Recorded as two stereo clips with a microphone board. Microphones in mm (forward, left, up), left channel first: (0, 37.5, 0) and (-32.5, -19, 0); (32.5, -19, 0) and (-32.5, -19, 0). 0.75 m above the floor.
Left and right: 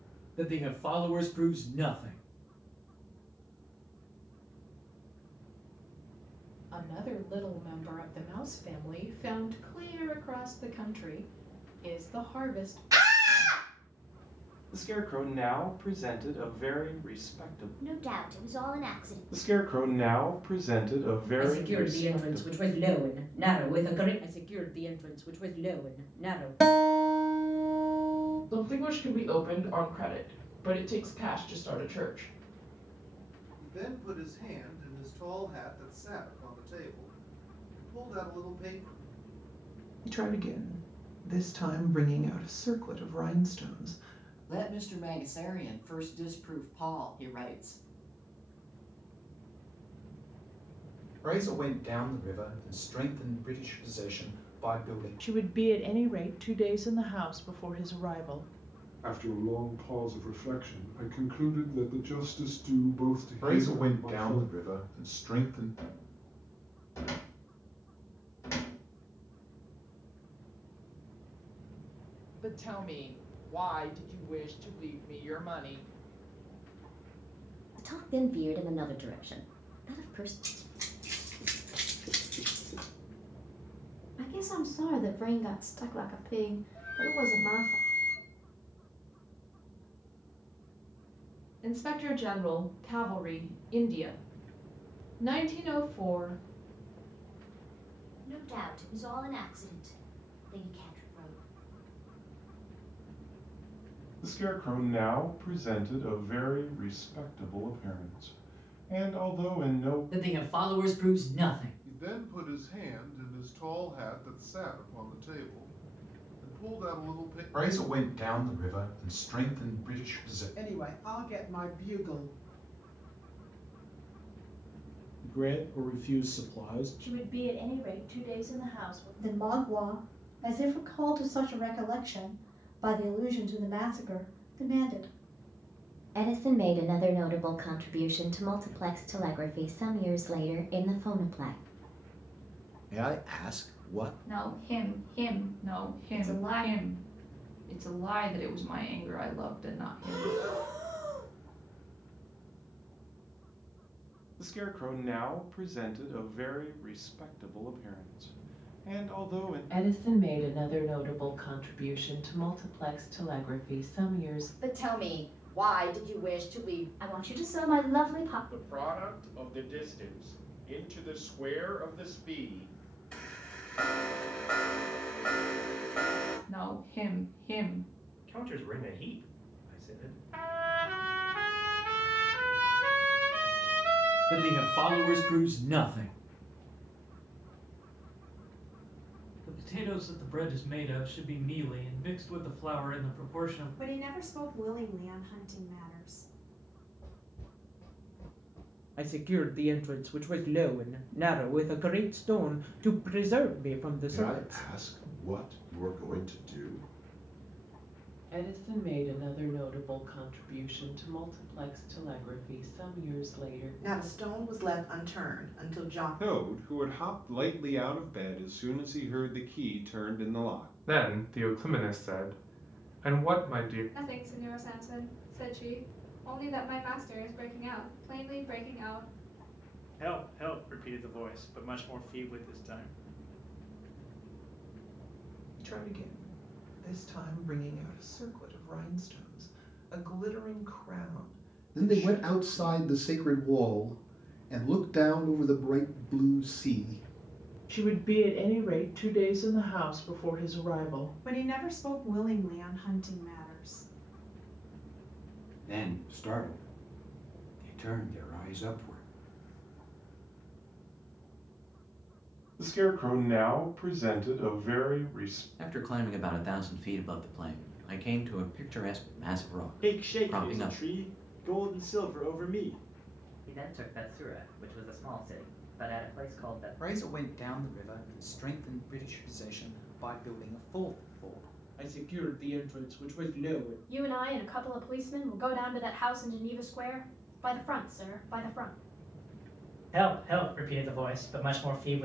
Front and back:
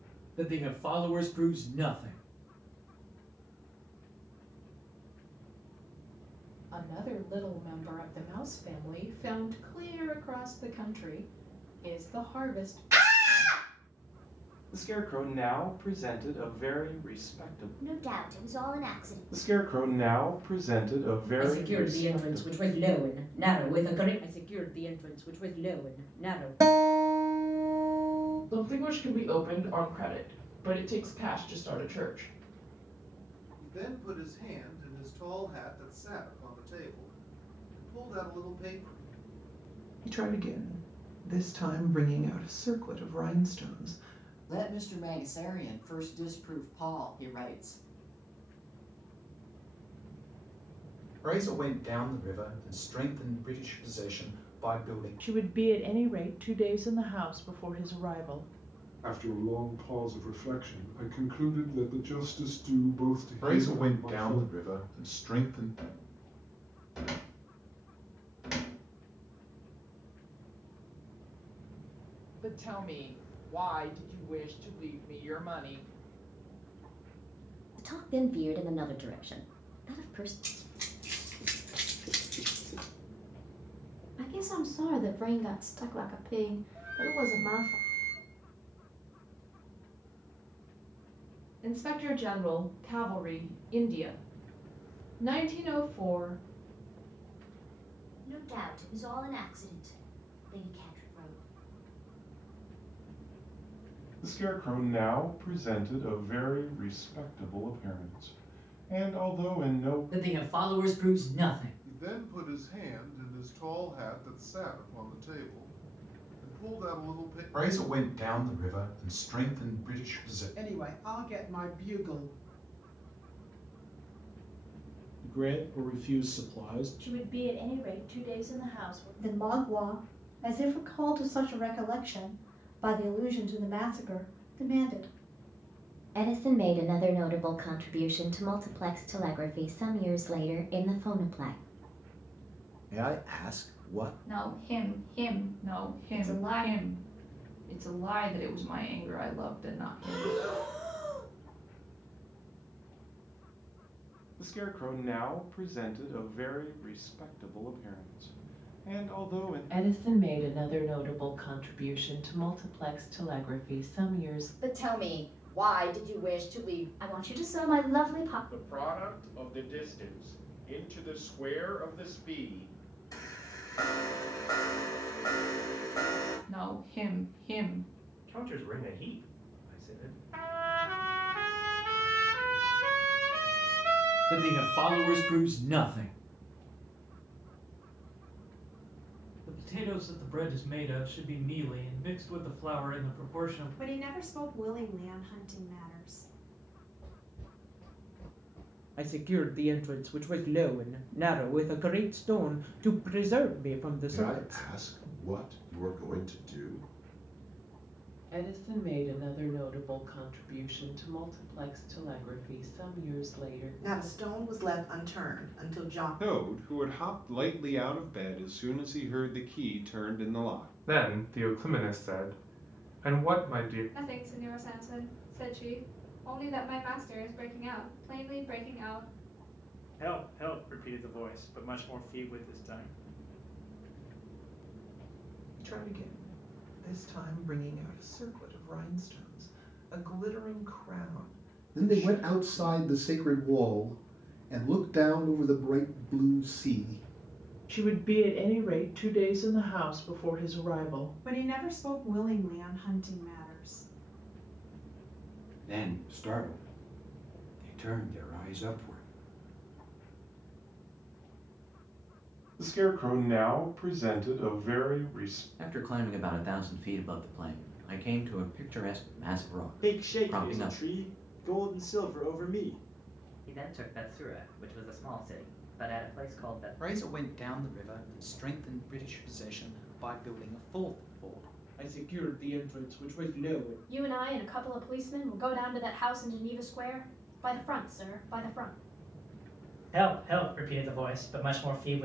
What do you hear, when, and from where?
0.4 s a man speaking: 135° left, 1.0 m
6.7 s a woman speaking: 170° left, 1.4 m
12.9 s a scream: 140° right, 1.9 m
14.7 s a man speaking: 15° right, 1.0 m
17.8 s a woman speaking: straight behind, 0.8 m
19.3 s a man speaking: 165° left, 0.9 m
21.4 s a woman speaking: straight behind, 2 m
24.2 s a woman speaking: 30° right, 0.7 m
26.6 s a guitar: 150° left, 0.8 m
28.5 s a woman speaking: 145° left, 1.6 m
33.6 s a man speaking: 165° right, 1.5 m
40.0 s a woman speaking: 135° left, 0.8 m
44.5 s a woman speaking: 5° left, 0.9 m
51.2 s a man speaking: 175° right, 1.9 m
55.2 s a woman speaking: 145° left, 0.5 m
59.0 s a man speaking: 170° right, 1.3 m
63.4 s a man speaking: 120° right, 1.4 m
65.8 s a cupboard door: 100° left, 1.2 m
72.4 s a woman speaking: 140° left, 0.8 m
77.8 s a woman speaking: 140° right, 0.7 m
80.4 s running footsteps: 140° right, 1.3 m; by 82.9 s 55° left, 0.9 m
84.2 s a woman speaking: 115° left, 0.9 m
86.8 s a flute: 130° left, 0.6 m
91.6 s a woman speaking: 150° left, 1.0 m
98.2 s a woman speaking: 165° left, 1.7 m
104.2 s a man speaking: 25° left, 1.2 m
110.1 s a man speaking: 165° left, 1.7 m
111.8 s a man speaking: 170° right, 0.8 m
117.5 s a man speaking: 175° left, 2 m
120.6 s a woman speaking: 105° left, 1.0 m
125.2 s a man speaking: 110° left, 0.6 m
127.0 s a woman speaking: 165° right, 1.6 m
129.2 s a woman speaking: 125° right, 1.3 m
136.2 s a woman speaking: 145° right, 0.7 m
142.9 s a man speaking: 165° left, 0.5 m
144.3 s a woman speaking: 55° left, 1.1 m
145.6 s a woman speaking: straight behind, 0.9 m
150.0 s breathing: 95° right, 0.7 m
154.4 s a man speaking: 40° right, 0.6 m
159.7 s a woman speaking: 115° left, 1.6 m
164.6 s a woman speaking: straight behind, 1.7 m
167.0 s a woman speaking: 170° right, 1.2 m
168.5 s a man speaking: 50° right, 0.9 m
173.1 s a chime: 10° right, 0.9 m
176.5 s a woman speaking: 95° left, 0.8 m
178.2 s a man speaking: 150° left, 1.6 m
180.3 s a trumpet: 170° right, 0.7 m
184.3 s a man speaking: 140° right, 0.6 m
189.5 s a man speaking: 140° left, 1.6 m
193.8 s a woman speaking: 110° right, 1.2 m
197.0 s footsteps: 115° left, 1.4 m; by 198.7 s 25° left, 1.0 m
199.0 s a woman speaking: 155° right, 0.5 m
204.1 s a man speaking: 175° left, 2.5 m
208.3 s a woman speaking: 170° right, 1.1 m
213.8 s a woman speaking: straight behind, 1.8 m
216.2 s a man speaking: 130° right, 0.6 m
220.9 s a man speaking: 175° left, 0.8 m
223.9 s a woman speaking: 135° right, 1.8 m
230.0 s a man speaking: 10° right, 0.7 m
235.6 s a woman speaking: 135° left, 1.3 m
241.8 s a man speaking: 135° left, 0.8 m
247.7 s a woman speaking: 75° left, 1.1 m
251.2 s a woman speaking: 130° left, 1.6 m
255.7 s a man speaking: 115° left, 1.1 m
262.6 s a man speaking: 160° right, 1.4 m
265.6 s a man speaking: 155° left, 0.6 m
269.8 s a man speaking: straight ahead, 0.7 m
273.5 s a man speaking: 100° right, 0.6 m
276.8 s a man speaking: 80° left, 0.7 m
281.8 s a woman speaking: 40° right, 1.1 m
283.9 s a woman speaking: 170° right, 2.0 m
289.9 s a man speaking: 160° right, 1.9 m